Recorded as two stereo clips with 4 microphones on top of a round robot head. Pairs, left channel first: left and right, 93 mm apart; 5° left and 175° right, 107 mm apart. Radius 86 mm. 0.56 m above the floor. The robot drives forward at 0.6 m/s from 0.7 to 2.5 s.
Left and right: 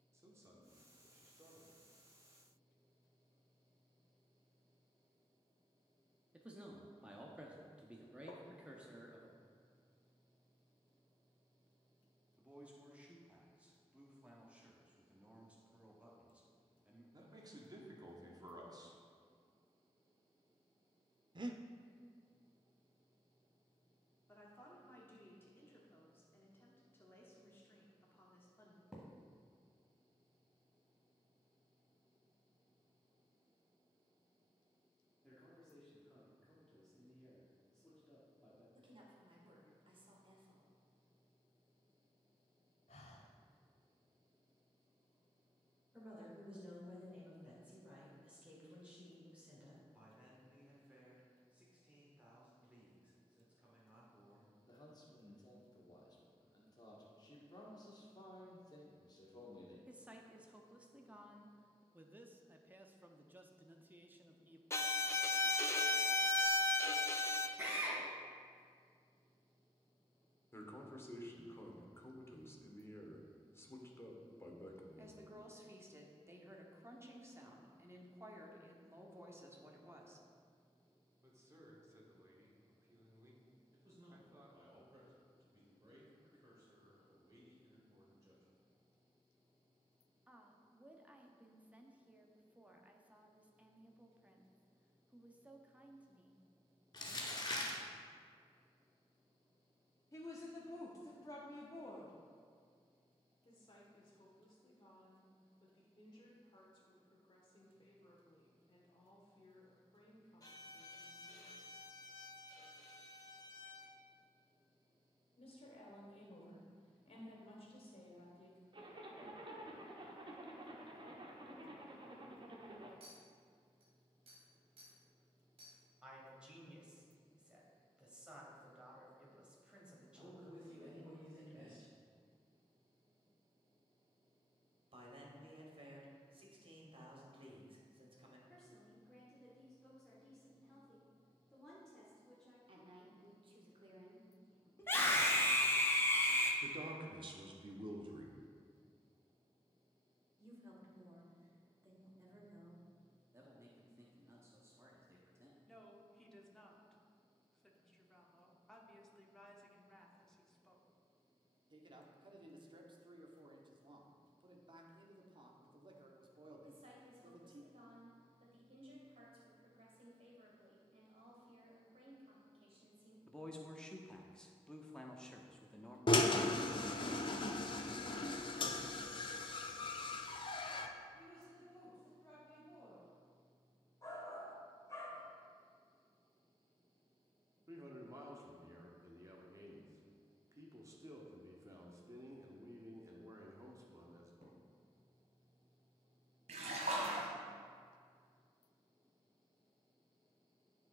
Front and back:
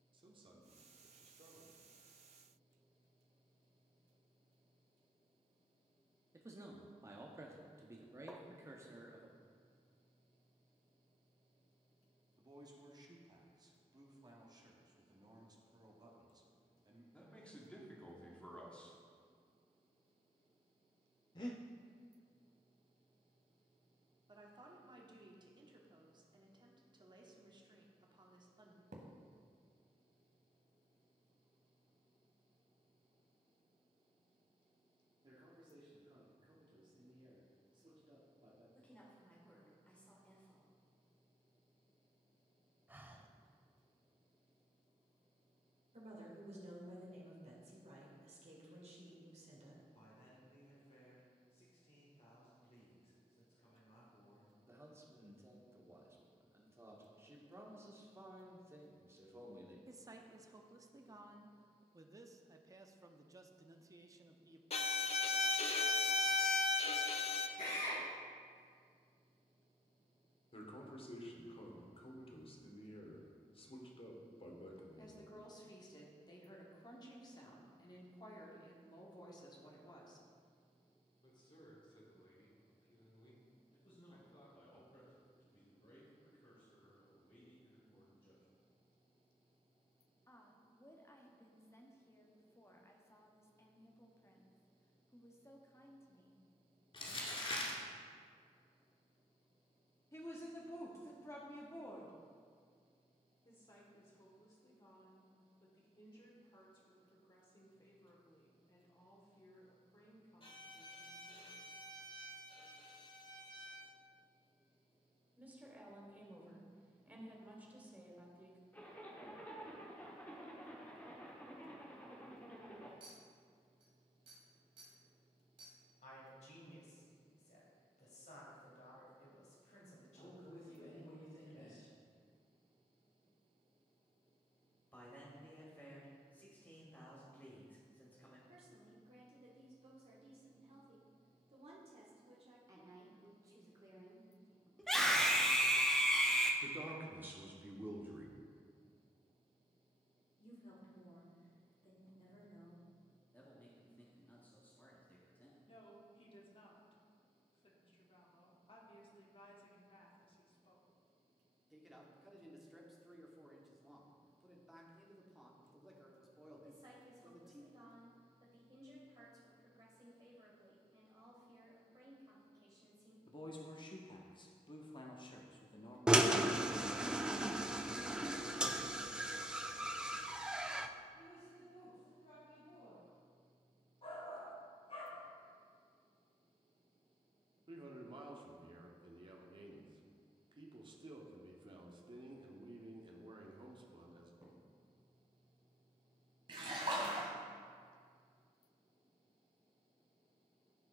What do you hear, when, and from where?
0.1 s a man speaking: 150° right, 1.2 m; by 1.9 s 160° right, 1.8 m
6.3 s a man speaking: 155° right, 0.9 m
8.3 s tapping: 95° left, 0.9 m
12.4 s a man speaking: 160° right, 1.5 m
17.1 s a man speaking: 70° right, 1.7 m
21.4 s breathing: 50° right, 0.6 m
24.3 s a woman speaking: 150° left, 1.4 m
28.9 s a thud: straight behind, 1.2 m
35.2 s a man speaking: 170° left, 1.6 m
38.8 s a woman speaking: 75° right, 2.5 m
42.9 s breathing: 110° left, 0.7 m
45.9 s a woman speaking: 170° right, 2.5 m
49.9 s a man speaking: 15° right, 1.9 m
54.7 s a man speaking: 125° left, 1.8 m
59.9 s a woman speaking: 160° right, 0.7 m
61.9 s a man speaking: 145° right, 0.7 m
64.7 s a violin: 30° left, 0.8 m
67.6 s a drill: 25° right, 3.5 m
70.5 s a man speaking: 30° left, 1.6 m
75.0 s a woman speaking: 35° right, 1.6 m
81.2 s a man speaking: 35° right, 2 m
83.7 s a man speaking: 40° right, 2 m
90.3 s a woman speaking: 30° right, 1.2 m
96.9 s crumpling: 45° left, 2 m
100.1 s a woman speaking: 55° left, 1.1 m
103.5 s a woman speaking: 50° left, 1.4 m
110.4 s a violin: 40° left, 2 m
115.4 s a woman speaking: 110° left, 2 m
118.7 s a zipper: 70° right, 1.4 m
123.0 s a clink: 125° right, 2 m
126.0 s a man speaking: 10° right, 2.5 m
130.2 s a man speaking: 30° right, 3.5 m
134.9 s a man speaking: 70° right, 2.5 m
138.5 s a woman speaking: 175° left, 1.4 m
142.7 s a woman speaking: 115° right, 1.6 m
144.8 s a scream: 85° left, 1.3 m
146.6 s a man speaking: 105° right, 1.3 m
150.4 s a woman speaking: 35° right, 2.5 m
153.3 s a man speaking: 60° right, 1.4 m
155.7 s a woman speaking: 5° left, 1.7 m
161.7 s a man speaking: 90° right, 1.2 m
166.6 s a woman speaking: 115° right, 2.5 m
173.3 s a man speaking: 10° left, 0.9 m
176.1 s a drill: 105° left, 0.7 m
181.1 s a woman speaking: 15° left, 3.5 m
184.0 s a shout: 35° left, 2 m
187.7 s a man speaking: 145° right, 1.0 m
194.4 s a thud: 105° right, 2.5 m
196.5 s a splash: 120° right, 1.1 m